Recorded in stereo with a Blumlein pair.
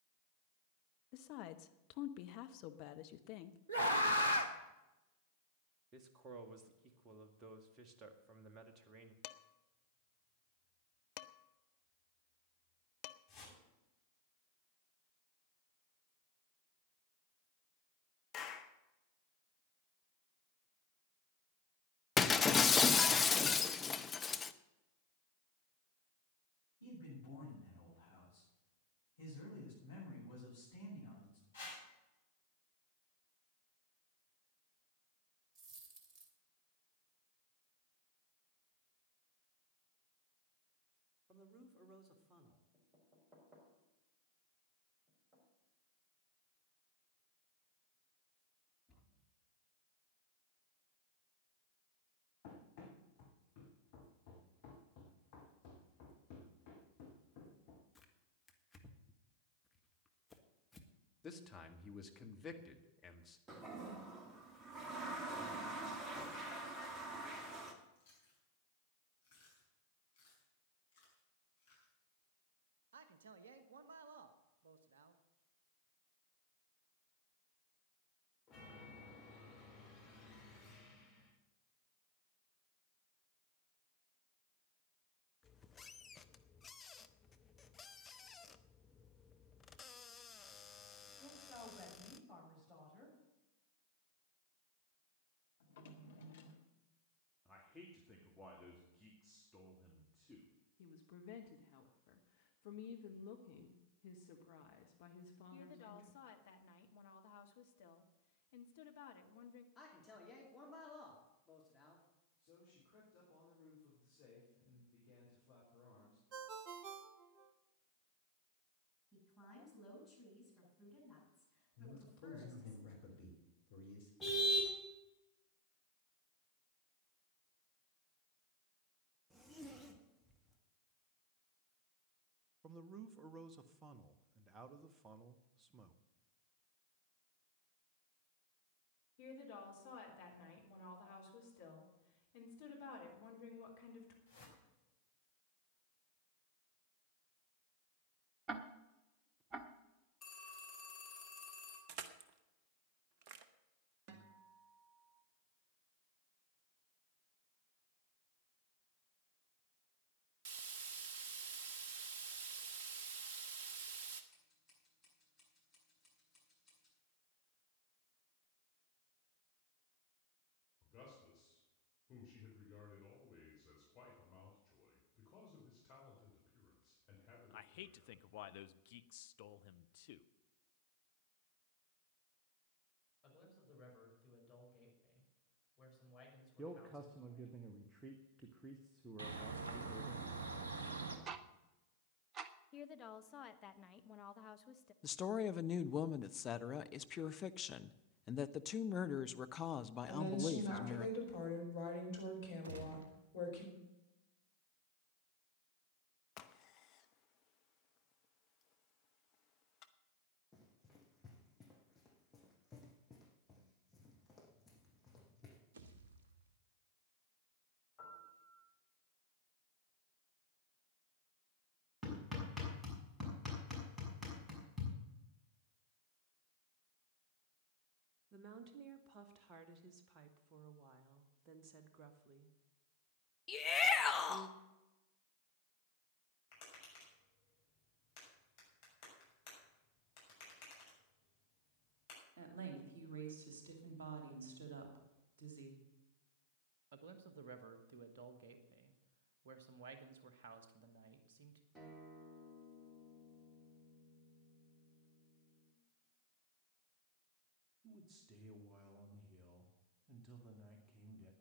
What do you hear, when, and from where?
1.1 s a woman speaking: 45° left, 0.9 m
3.7 s a scream: 70° right, 0.9 m
5.9 s a man speaking: 30° right, 1.9 m
9.2 s dishes clattering: 45° left, 0.5 m
13.3 s a whoosh: 30° left, 9 m
18.3 s a clap: 30° left, 1.3 m
22.2 s breaking glass: 15° left, 0.7 m
26.8 s a man speaking: 65° left, 7.5 m
31.5 s a whoosh: 70° left, 7 m
35.5 s a dropped coin: 30° right, 2.5 m
41.3 s a man speaking: 15° right, 3 m
42.7 s knocking: 15° right, 5 m
48.9 s a cupboard door: 10° left, 9.5 m
52.4 s running footsteps: 50° left, 3.5 m
58.0 s tearing paper: 10° left, 1.6 m
61.2 s a man speaking: 20° left, 1.7 m
63.5 s a toilet flushing: 15° right, 2 m
68.0 s chewing: 60° left, 6 m
72.9 s a man speaking: 65° right, 1.1 m
78.5 s a chime: 25° left, 4.5 m
85.4 s a squeak: 15° left, 0.8 m
91.2 s a woman speaking: 5° left, 7 m
95.6 s a drawer: 60° left, 1.4 m
97.5 s a man speaking: straight ahead, 2.5 m
100.8 s a woman speaking: 50° left, 1.1 m
105.5 s a woman speaking: 55° left, 1.5 m
109.8 s a man speaking: 15° left, 2.5 m
112.4 s a man speaking: 50° left, 4.5 m
116.3 s a ringtone: 40° right, 0.9 m
119.1 s a woman speaking: 15° left, 9.5 m
121.8 s a man speaking: 60° left, 3.5 m
124.2 s a car horn: 10° left, 4 m
129.3 s a zipper: 10° right, 1.8 m
132.6 s a man speaking: 25° right, 1.2 m
139.2 s a woman speaking: 55° left, 4 m
144.3 s a whoosh: 70° left, 4.5 m
148.5 s ticking: 20° right, 1.3 m
150.2 s a phone ringing: 15° left, 4 m
151.9 s crushing: 45° right, 1.0 m
154.1 s a guitar: 40° right, 2 m
160.4 s frying: 55° right, 1.2 m
164.3 s scissors: 10° left, 9 m
170.8 s a man speaking: 35° left, 4 m
177.5 s a man speaking: 55° left, 0.6 m
183.2 s a man speaking: 30° left, 5.5 m
186.6 s a man speaking: 15° right, 1.4 m
189.2 s a bird: 65° right, 1.6 m
191.3 s ticking: 30° right, 0.8 m
192.7 s a woman speaking: 30° left, 1.1 m
195.0 s a woman speaking: 25° left, 0.7 m
200.1 s a woman speaking: 55° left, 4.5 m
202.6 s a gunshot: 65° right, 1.6 m
206.4 s a crack: 40° left, 1.0 m
210.5 s running footsteps: 15° left, 3.5 m
215.7 s a pop: 65° right, 1.2 m
218.0 s a piano: 40° left, 6 m
222.0 s hammering: 5° right, 6 m
228.3 s a woman speaking: 30° right, 1.8 m
233.5 s a shout: 20° left, 1.5 m
236.5 s tapping: 50° left, 6.5 m
242.4 s a woman speaking: 60° right, 3 m
246.9 s a man speaking: 60° right, 1.4 m
251.8 s a guitar: 15° right, 4 m
257.8 s a man speaking: 25° right, 2.5 m